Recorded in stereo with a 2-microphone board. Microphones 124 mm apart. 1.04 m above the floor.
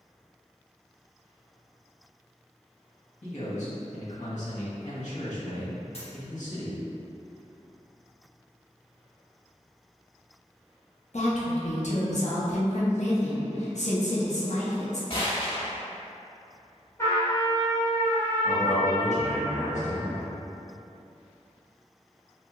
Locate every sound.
3.2 s a man speaking: 75° left (ahead or behind), 1.2 m
5.9 s a dropped coin: 55° left (ahead or behind), 0.9 m
11.1 s a woman speaking: 70° left (ahead or behind), 0.8 m
15.1 s a gunshot: 45° left (ahead or behind), 1.0 m
17.0 s a trumpet: 25° left (ahead or behind), 1.0 m
18.4 s a man speaking: 75° left (ahead or behind), 1.1 m